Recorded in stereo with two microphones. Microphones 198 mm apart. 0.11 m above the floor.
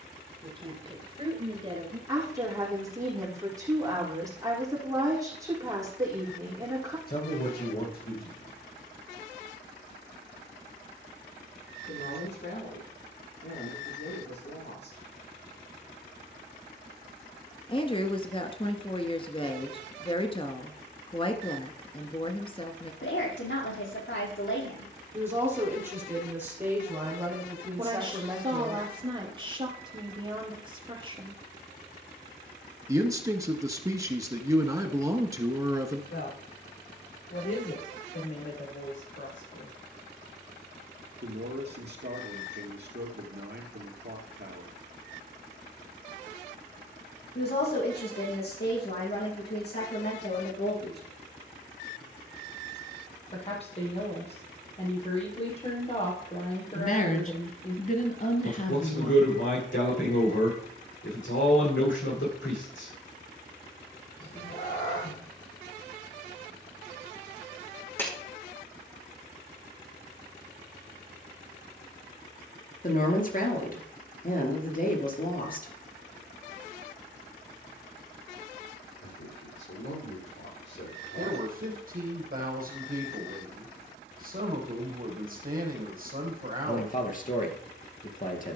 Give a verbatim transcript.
I can't pick fruit in the dead of night. After having seen him for two hours, I was obliged to pass the evening in a... Tell me what you want to do. The Knowledge Valley, and the way was lost. Andrew was about twenty-four years of age, very tall, quite black, and bore himself... But Eric did not let his surprise delay him. He was also interested in the stage line running between what Sacramento... What I saw last night shocked me beyond expression. The instincts of the species that you and I belong to are of an... Well, what is it? Said Mimic a voice brusquely. Dolorous and startling came the stroke of nine from the clock tower. He was also interested in the stage line running between Sacramento and the Gold Region. Perhaps they know us, and he hurriedly turned off, flying for the marriage has been an unhappy one. What's the good of my galloping over if it's all a notion of the priests? The Normans rallied, and the day was lost. A lovely clock said there were fifteen thousand people waiting. Some of whom who had been standing in the sun for hours. Like Father's story, replied Ted.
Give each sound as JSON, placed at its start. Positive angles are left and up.
{"t": 0.4, "sound": "a woman speaking", "side_deg": -25, "distance_m": 1.9}
{"t": 2.1, "sound": "a woman speaking", "side_deg": -15, "distance_m": 4.5}
{"t": 7.1, "sound": "a man speaking", "side_deg": 50, "distance_m": 5.0}
{"t": 11.9, "sound": "a woman speaking", "side_deg": 60, "distance_m": 7.5}
{"t": 17.7, "sound": "a woman speaking", "side_deg": 25, "distance_m": 1.2}
{"t": 23.0, "sound": "a woman speaking", "side_deg": 70, "distance_m": 5.0}
{"t": 25.1, "sound": "a woman speaking", "side_deg": -10, "distance_m": 3.5}
{"t": 27.8, "sound": "a woman speaking", "side_deg": -25, "distance_m": 2.5}
{"t": 32.9, "sound": "a man speaking", "side_deg": -15, "distance_m": 1.1}
{"t": 36.1, "sound": "a woman speaking", "side_deg": 75, "distance_m": 7.5}
{"t": 41.2, "sound": "a man speaking", "side_deg": -60, "distance_m": 2.0}
{"t": 47.4, "sound": "a woman speaking", "side_deg": 55, "distance_m": 5.0}
{"t": 53.3, "sound": "a woman speaking", "side_deg": 30, "distance_m": 4.5}
{"t": 56.8, "sound": "a woman speaking", "side_deg": 45, "distance_m": 2.0}
{"t": 58.4, "sound": "a man speaking", "side_deg": 75, "distance_m": 7.5}
{"t": 64.2, "sound": "a cat meowing", "side_deg": 50, "distance_m": 3.5}
{"t": 68.0, "sound": "a clap", "side_deg": 10, "distance_m": 4.0}
{"t": 72.8, "sound": "a woman speaking", "side_deg": 45, "distance_m": 2.5}
{"t": 79.0, "sound": "a man speaking", "side_deg": 70, "distance_m": 5.5}
{"t": 81.2, "sound": "a man speaking", "side_deg": -45, "distance_m": 3.5}
{"t": 86.7, "sound": "a man speaking", "side_deg": 45, "distance_m": 2.0}